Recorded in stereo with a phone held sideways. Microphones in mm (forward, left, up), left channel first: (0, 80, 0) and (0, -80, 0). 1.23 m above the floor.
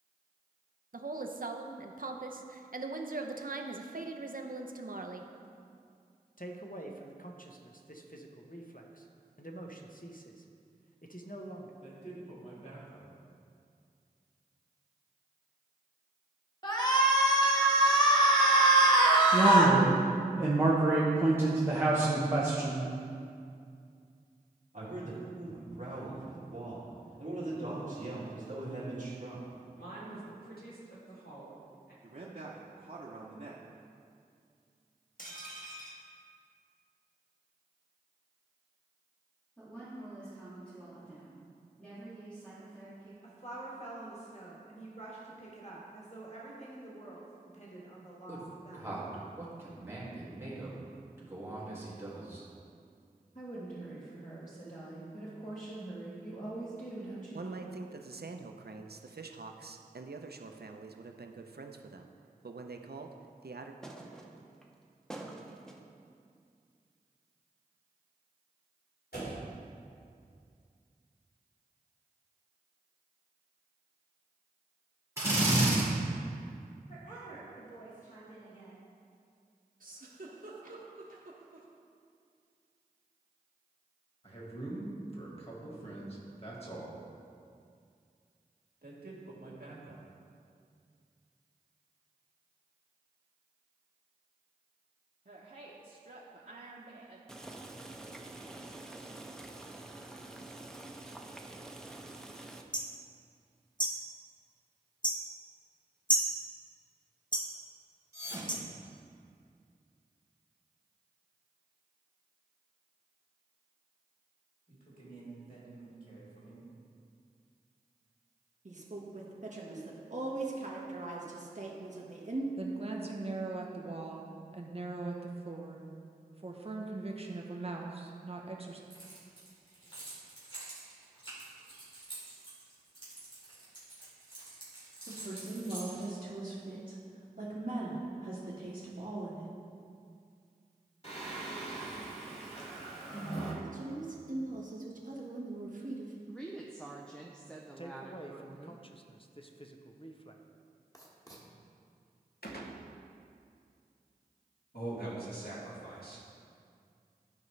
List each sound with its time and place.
0.9 s a woman speaking: 60° right (ahead or behind), 0.6 m
6.4 s a man speaking: 60° left (ahead or behind), 0.7 m
11.8 s a man speaking: 45° left (ahead or behind), 1.9 m
16.6 s a shout: 25° left (ahead or behind), 1.2 m
19.3 s a man speaking: 15° right (ahead or behind), 1.0 m
24.7 s a man speaking: 50° right (ahead or behind), 2 m
29.8 s a woman speaking: 75° left (ahead or behind), 2.5 m
32.0 s a man speaking: 60° right (ahead or behind), 0.7 m
35.2 s dishes clattering: 55° left (ahead or behind), 1.1 m
39.6 s a woman speaking: 10° left (ahead or behind), 1.9 m
43.2 s a woman speaking: 45° left (ahead or behind), 1.4 m
48.3 s a man speaking: 15° right (ahead or behind), 2 m
53.4 s a woman speaking: 55° left (ahead or behind), 1.2 m
57.3 s a man speaking: 85° right, 0.6 m
63.8 s a thud: 5° left (ahead or behind), 0.6 m
69.1 s a door slam: 80° left, 2 m
75.2 s a drill: 15° right (ahead or behind), 2 m
76.9 s a woman speaking: 50° left (ahead or behind), 1.5 m
79.8 s a giggle: 60° right (ahead or behind), 1.1 m
84.2 s a man speaking: 40° left (ahead or behind), 1.6 m
88.8 s a man speaking: 80° right, 2 m
95.2 s a woman speaking: 55° right (ahead or behind), 0.7 m
97.3 s boiling: 5° left (ahead or behind), 0.5 m
102.7 s hammering: 30° left (ahead or behind), 0.7 m
108.1 s a thud: 20° right (ahead or behind), 1.5 m
114.7 s a man speaking: 60° left (ahead or behind), 3 m
118.7 s a woman speaking: 50° right (ahead or behind), 1.3 m
122.6 s a woman speaking: 40° right (ahead or behind), 0.9 m
128.9 s keys jangling: 35° left (ahead or behind), 2.5 m
135.1 s a woman speaking: 55° right (ahead or behind), 2 m
141.0 s singing: 40° left (ahead or behind), 1.3 m
143.6 s a woman speaking: 55° right (ahead or behind), 1.3 m
146.3 s a woman speaking: 5° left (ahead or behind), 0.5 m
147.8 s a man speaking: 35° left (ahead or behind), 0.5 m
150.9 s writing: 20° left (ahead or behind), 1.1 m
152.4 s a gunshot: 80° left, 0.8 m
154.7 s a man speaking: 80° left, 2.0 m